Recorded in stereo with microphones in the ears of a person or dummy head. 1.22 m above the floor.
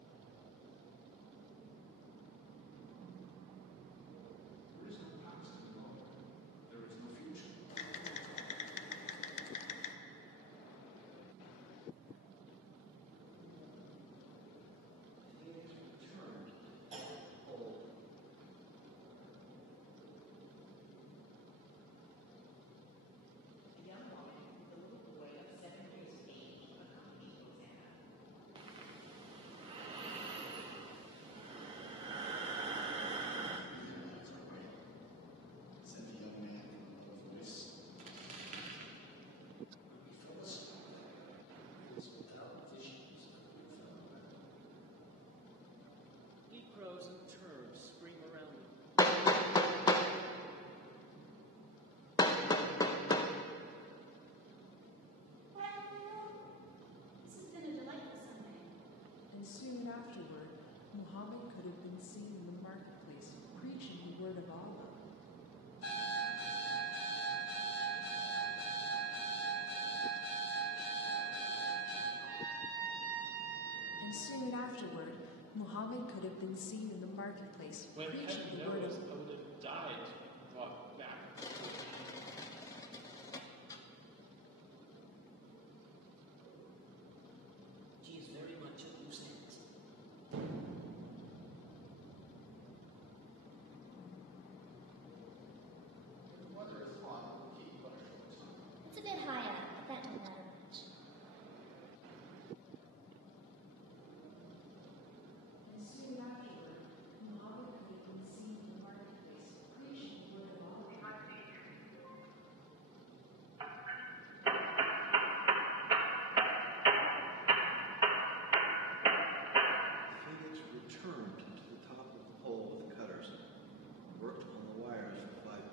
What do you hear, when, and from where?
4.7 s a man speaking: 25° left (ahead or behind), 2.5 m; by 7.6 s 50° left (ahead or behind), 3.5 m
7.7 s typing on a keyboard: 40° left (ahead or behind), 0.8 m
15.2 s a man speaking: 65° right (ahead or behind), 2.5 m
16.9 s a clunk: 40° right (ahead or behind), 4 m
23.8 s a woman speaking: 30° left (ahead or behind), 1.2 m
28.6 s breathing: 30° right (ahead or behind), 0.8 m
33.7 s a man speaking: 75° left (ahead or behind), 4 m
38.0 s a squeak: 45° right (ahead or behind), 1.2 m
39.9 s a man speaking: 60° left (ahead or behind), 3 m
46.5 s a man speaking: 10° right (ahead or behind), 0.6 m
49.0 s hammering: 15° left (ahead or behind), 0.6 m
55.5 s a cat meowing: 40° right (ahead or behind), 2.0 m
57.2 s a woman speaking: 45° right (ahead or behind), 3 m
59.3 s a woman speaking: 60° left (ahead or behind), 0.6 m
65.8 s an alarm clock: 80° left, 4 m
72.1 s a trumpet: 30° right (ahead or behind), 3 m
74.0 s a woman speaking: 60° left (ahead or behind), 0.7 m
78.0 s a man speaking: 25° right (ahead or behind), 1.6 m
81.4 s a rattle: 25° left (ahead or behind), 0.6 m
88.0 s a man speaking: 40° right (ahead or behind), 1.2 m
90.3 s an explosion: 70° right (ahead or behind), 1.1 m
96.3 s a man speaking: 30° right (ahead or behind), 4 m
98.8 s a woman speaking: 20° right (ahead or behind), 1.4 m
105.7 s a woman speaking: 65° left (ahead or behind), 1.9 m
110.9 s a man speaking: 5° left (ahead or behind), 4 m
113.6 s hammering: 20° right (ahead or behind), 1.2 m
120.1 s a man speaking: 65° right (ahead or behind), 1.3 m